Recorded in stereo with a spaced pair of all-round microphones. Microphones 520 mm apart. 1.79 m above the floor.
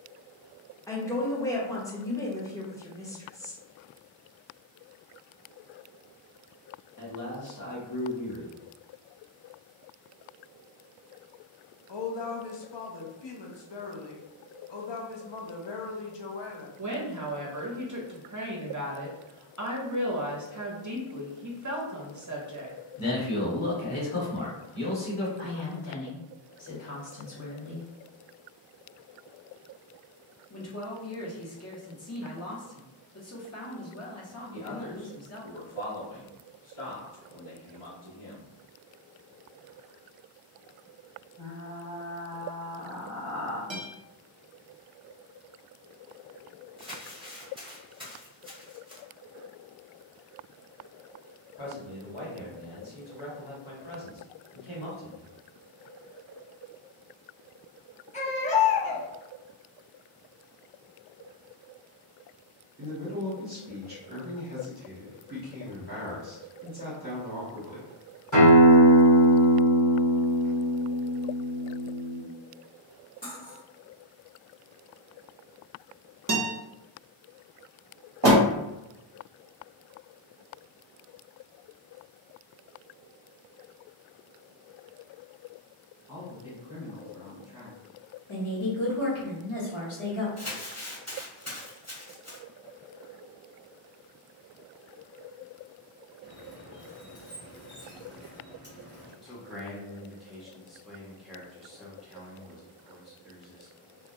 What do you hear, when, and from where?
0.9 s a woman speaking: 5° left (ahead or behind), 0.7 m
7.0 s a man speaking: 35° left (ahead or behind), 0.9 m
11.9 s a woman speaking: 55° left (ahead or behind), 0.5 m
16.8 s a woman speaking: 35° right (ahead or behind), 0.6 m
23.0 s a man speaking: 65° left (ahead or behind), 1.3 m
25.4 s a woman speaking: 45° left (ahead or behind), 1.1 m
30.5 s a man speaking: 30° left (ahead or behind), 0.7 m
34.5 s a man speaking: 80° left, 0.8 m
41.4 s frying: 35° left (ahead or behind), 1.3 m
43.7 s a guitar: 60° right (ahead or behind), 0.7 m
46.8 s crumpling: 10° right (ahead or behind), 1.0 m
51.6 s a man speaking: 65° left (ahead or behind), 1.1 m
58.1 s a baby crying: 15° left (ahead or behind), 0.7 m
62.8 s a man speaking: 25° right (ahead or behind), 1.0 m
68.3 s a guitar: 35° left (ahead or behind), 1.8 m
73.2 s cutlery clinking: 15° left (ahead or behind), 1.3 m
76.3 s a guitar: 40° right (ahead or behind), 0.6 m
78.2 s a door slam: 45° right (ahead or behind), 0.8 m
86.1 s a man speaking: 35° left (ahead or behind), 1.4 m
88.3 s a woman speaking: 60° left (ahead or behind), 1.0 m
90.4 s crumpling: 30° left (ahead or behind), 1.1 m
96.2 s a squeak: 20° right (ahead or behind), 1.1 m
99.2 s a man speaking: centre (ahead or behind), 0.6 m